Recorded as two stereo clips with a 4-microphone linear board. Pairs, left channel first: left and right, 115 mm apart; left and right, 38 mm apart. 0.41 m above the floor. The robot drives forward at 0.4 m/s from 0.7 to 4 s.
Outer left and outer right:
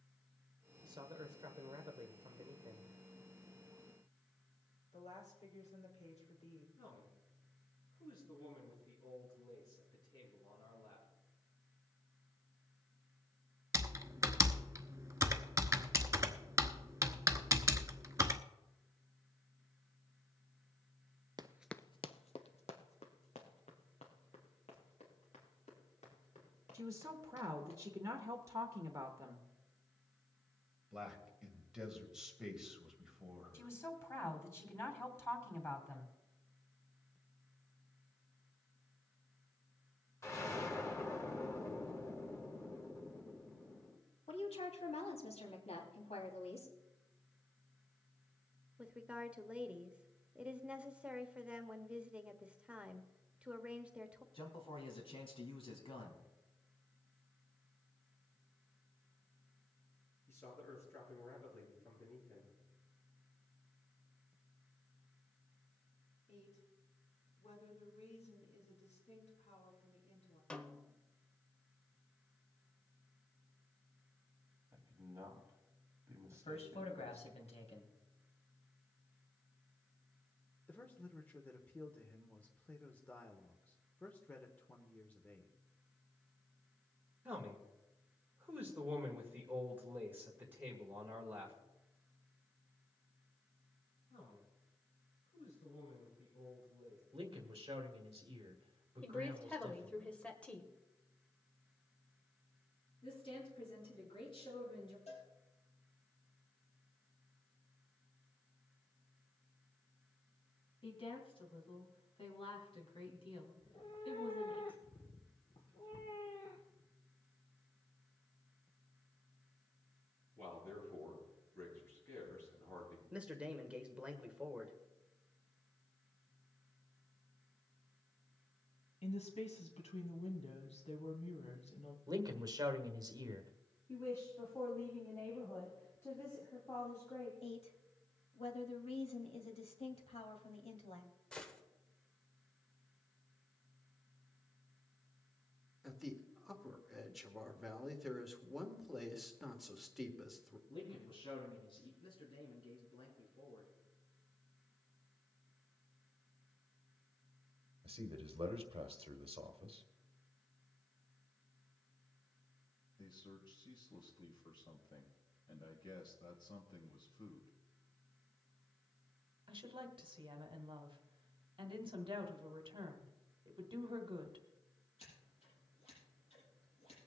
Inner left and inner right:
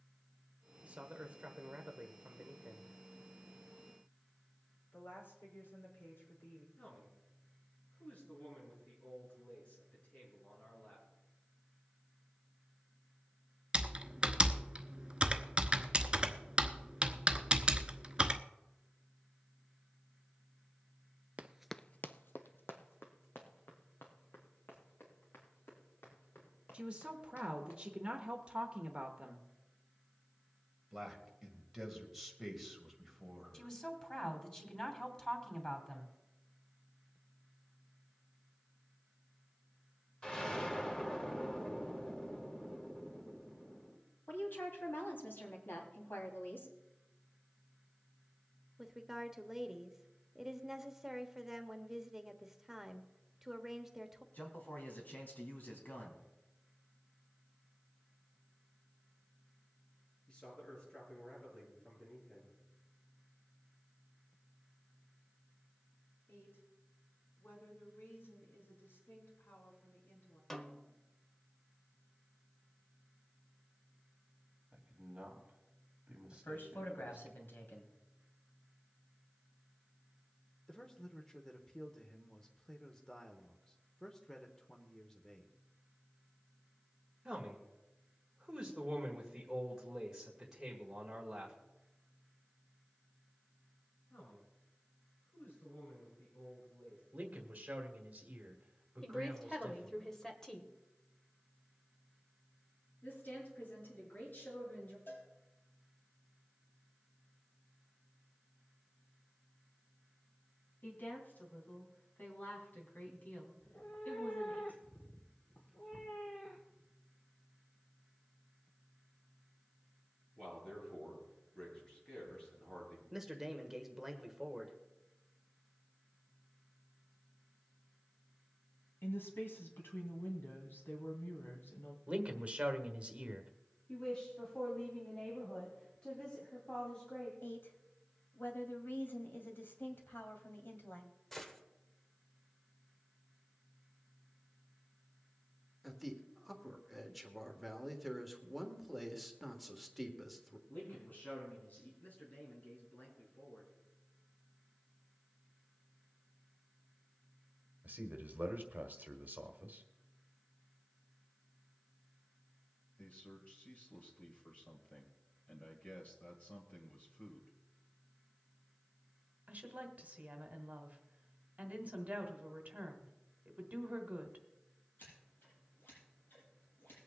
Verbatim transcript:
He saw the earth dropping rapidly from beneath him. The last figures on the page were these. Tell me, who is the woman with the old lace at the table on our left? She was so proud that she could not help talking about them. Black and desert space was before her. She was so proud that she could not help talking about them. What do you charge for melons, Mister McNutt? Inquired Louise. With regard to ladies, it is necessary for them when visiting at this time to arrange their to- Jump before he has a chance to use his gun. He saw the earth dropping rapidly from beneath him. Eight. Whether the reason is a distinct power from the intellect. I could not be mistaken. The first photographs had been taken. The first literature that appealed to him was Plato's Dialogues, first read at twenty years of age. Tell me, who is the woman with the old lace at the table on our left? Tell me, who is the woman with the old lace? Lincoln was shouting in his ear, but he Graham breathed heavily thinking. Through his set teeth. This dance presented a great show of enjoyment. He danced a little. They laughed a great deal. It was an... While therefore bricks were scarce and hardly... Mister Damon gazed blankly forward. In the spaces between the windows, there were mirrors and... A... Lincoln was shouting in his ear. He wished, before leaving the neighborhood, to visit her father's grave. Eight. Whether the reason is a distinct power from the intellect. At the upper edge of our valley, there is one place not so steep as... Th- Lincoln was shouting in his ear. Mister Damon gazed blankly forward. I see that his letters passed through this office. They searched ceaselessly for something, and I guess that something was food. I should like to see Emma in love, and in some doubt of a return. It would do her good.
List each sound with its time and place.
0.8 s a man speaking: 40° right (ahead or behind), 1.2 m
4.9 s a woman speaking: 75° left (ahead or behind), 4.5 m
6.8 s a man speaking: 35° left (ahead or behind), 5 m
13.7 s typing on a keyboard: 25° right (ahead or behind), 0.8 m
21.4 s running footsteps: 40° right (ahead or behind), 0.6 m; by 27.7 s 75° left (ahead or behind), 8 m
26.7 s a woman speaking: 25° right (ahead or behind), 1.0 m
30.9 s a man speaking: 5° right (ahead or behind), 2 m
33.5 s a woman speaking: 25° left (ahead or behind), 2.5 m
40.2 s an explosion: 25° left (ahead or behind), 1.8 m
44.3 s a woman speaking: 65° left (ahead or behind), 3 m
48.8 s a woman speaking: 10° right (ahead or behind), 1.1 m
54.3 s a man speaking: 50° left (ahead or behind), 3.5 m
60.3 s a man speaking: 20° left (ahead or behind), 6.5 m
66.3 s a woman speaking: 70° left (ahead or behind), 4.5 m
70.5 s a snare drum: 10° left (ahead or behind), 0.9 m
74.7 s a man speaking: 25° right (ahead or behind), 3 m
76.3 s a man speaking: 65° left (ahead or behind), 2.5 m
80.7 s a man speaking: 15° left (ahead or behind), 1.0 m
87.2 s a man speaking: 15° right (ahead or behind), 1.8 m
94.1 s a man speaking: 80° left, 4 m
97.1 s a man speaking: 40° right (ahead or behind), 1.8 m
99.0 s a woman speaking: 10° left (ahead or behind), 1.9 m
103.0 s a woman speaking: 45° left (ahead or behind), 7 m
105.1 s a cowbell: 70° left (ahead or behind), 4.5 m
110.8 s a woman speaking: 50° left (ahead or behind), 3.5 m
113.6 s a cat meowing: 50° left (ahead or behind), 2.5 m
120.4 s a man speaking: 20° left (ahead or behind), 6.5 m
123.1 s a man speaking: 10° right (ahead or behind), 1.4 m
129.0 s a woman speaking: 75° left (ahead or behind), 3 m
132.1 s a man speaking: 35° right (ahead or behind), 1.4 m
133.9 s a woman speaking: 25° left (ahead or behind), 2.5 m
137.4 s a woman speaking: 65° left (ahead or behind), 2.0 m
141.3 s a gunshot: 10° left (ahead or behind), 1.1 m
145.8 s a man speaking: centre (ahead or behind), 1.5 m
150.7 s a man speaking: 45° left (ahead or behind), 5 m
152.0 s a man speaking: 45° left (ahead or behind), 4.5 m
157.8 s a man speaking: 55° right (ahead or behind), 1.3 m
163.0 s a man speaking: 40° left (ahead or behind), 2 m
169.5 s a woman speaking: 45° right (ahead or behind), 1.7 m
175.0 s scissors: 60° left (ahead or behind), 8 m